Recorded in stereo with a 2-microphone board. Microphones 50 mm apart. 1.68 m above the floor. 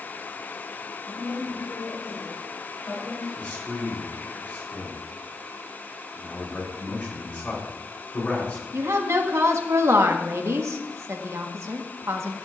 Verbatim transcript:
The scream explained. Now erect motion beside him. The rasp. You have no cause for alarm, ladies, said the officer, pausing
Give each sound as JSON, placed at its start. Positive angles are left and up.
{"t": 1.1, "sound": "a woman speaking", "side_deg": 75, "distance_m": 5.5}
{"t": 3.4, "sound": "a man speaking", "side_deg": 35, "distance_m": 6.0}
{"t": 8.7, "sound": "a woman speaking", "side_deg": -70, "distance_m": 1.6}